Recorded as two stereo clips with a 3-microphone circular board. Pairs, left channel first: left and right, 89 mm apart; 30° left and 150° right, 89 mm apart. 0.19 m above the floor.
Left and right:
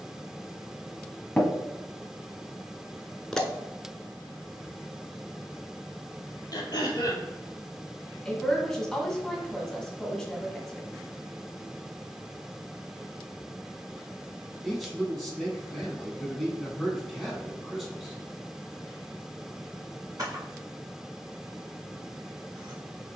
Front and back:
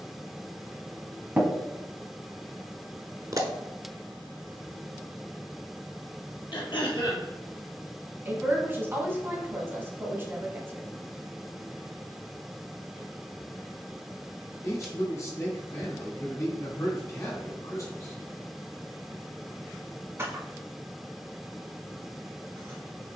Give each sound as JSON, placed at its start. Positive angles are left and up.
{"t": 1.4, "sound": "tapping", "azimuth_deg": 160, "distance_m": 1.4}
{"t": 3.3, "sound": "a pop", "azimuth_deg": 175, "distance_m": 0.7}
{"t": 6.5, "sound": "throat clearing", "azimuth_deg": 50, "distance_m": 1.3}
{"t": 8.2, "sound": "a woman speaking", "azimuth_deg": 170, "distance_m": 1.3}
{"t": 14.6, "sound": "a man speaking", "azimuth_deg": 0, "distance_m": 1.8}
{"t": 20.2, "sound": "a camera shutter", "azimuth_deg": -100, "distance_m": 1.7}